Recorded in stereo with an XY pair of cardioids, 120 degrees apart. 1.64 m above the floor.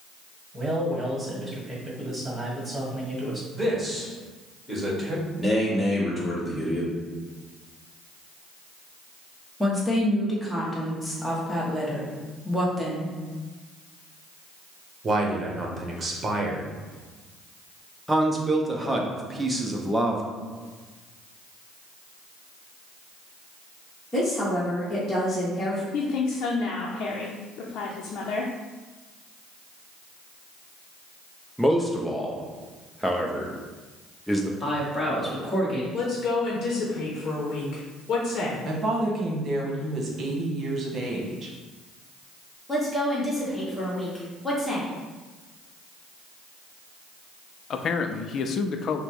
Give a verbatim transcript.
Well, well, said Mister Pickwick with a sigh, but softening into a... This is a ten... Nay, nay, retorted the idiot. Once they knew the contents of that letter, what then? Why did I not then expire? Hans built a hut with pieces of lava. This, however, it does in every... You think so now, Harry, replied his mother. Most of all, however, is the eyebrows were corrugated. Let's go and dissipate for a week. What say? My father came there when he was eighty years of age. Let's go and dissipate for a week. What say? Apparently, he assumed the color.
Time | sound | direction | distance
0.5 | a man speaking | 15° right | 1.8 m
3.5 | a man speaking | 5° right | 2 m
5.4 | a man speaking | 10° left | 1.8 m
9.6 | a woman speaking | 5° right | 1.2 m
15.0 | a man speaking | 30° right | 1.1 m
18.1 | a man speaking | 5° right | 0.8 m
24.1 | a woman speaking | 20° left | 1.4 m
25.9 | a woman speaking | 65° left | 0.7 m
31.6 | a man speaking | straight ahead | 0.8 m
34.6 | a woman speaking | 10° left | 1.5 m
35.9 | a woman speaking | 50° left | 1.0 m
38.6 | a woman speaking | 45° right | 1.2 m
42.7 | a woman speaking | straight ahead | 1.6 m
47.7 | a man speaking | 50° left | 0.5 m